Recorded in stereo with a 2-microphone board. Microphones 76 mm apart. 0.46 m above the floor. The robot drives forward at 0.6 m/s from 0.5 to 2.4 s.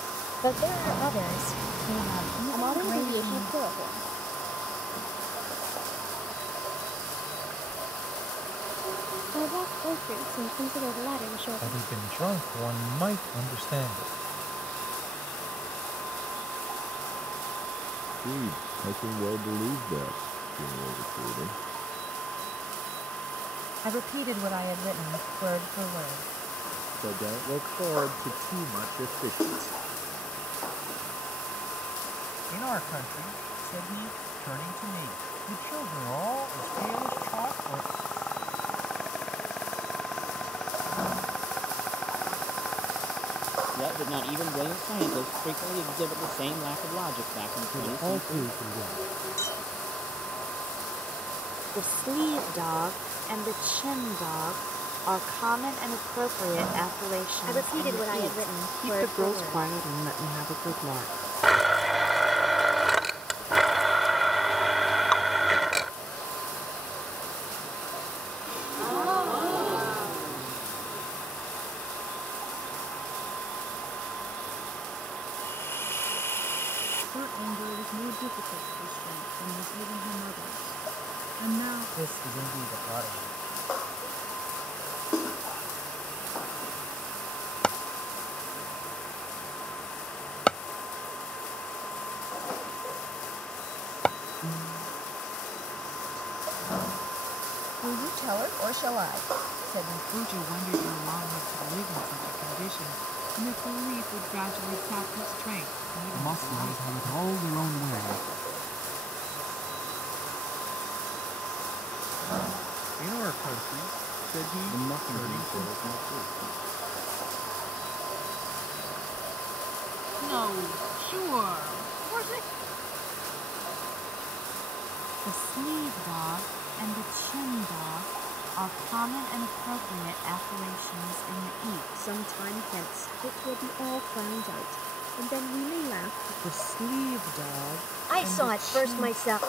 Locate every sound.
0.4 s a woman speaking: 55° left (ahead or behind); by 3.5 s 35° left (ahead or behind)
2.5 s a woman speaking: 60° right (ahead or behind)
9.3 s a woman speaking: 15° right (ahead or behind)
11.6 s a man speaking: 5° left (ahead or behind)
18.2 s a man speaking: 45° right (ahead or behind)
23.8 s a woman speaking: 50° right (ahead or behind)
27.0 s a man speaking: 45° right (ahead or behind)
32.5 s a man speaking: 35° left (ahead or behind)
36.8 s a rattle: 10° left (ahead or behind)
43.8 s a man speaking: centre (ahead or behind)
47.7 s a man speaking: 20° right (ahead or behind)
49.4 s a clink: 40° left (ahead or behind)
51.8 s a woman speaking: 20° right (ahead or behind)
57.5 s a woman speaking: 25° left (ahead or behind)
58.8 s a woman speaking: 20° right (ahead or behind)
61.4 s a blender: centre (ahead or behind)
65.1 s dripping: 10° left (ahead or behind)
68.5 s a gasp: 15° right (ahead or behind)
75.4 s a hiss: 35° left (ahead or behind)
77.1 s a woman speaking: 75° right (ahead or behind)
82.0 s a man speaking: 30° right (ahead or behind)
87.6 s chopping: 15° left (ahead or behind)
94.4 s a piano: 45° left (ahead or behind)
97.8 s a woman speaking: 65° right (ahead or behind)
100.1 s a woman speaking: 10° right (ahead or behind)
106.1 s a man speaking: 40° left (ahead or behind)
113.0 s a man speaking: 20° left (ahead or behind)
114.7 s a man speaking: 85° left
120.2 s a woman speaking: 20° right (ahead or behind)
125.2 s a woman speaking: 30° right (ahead or behind)
131.9 s a woman speaking: 45° left (ahead or behind)
136.4 s a woman speaking: 5° right (ahead or behind)
138.1 s a woman speaking: 10° left (ahead or behind)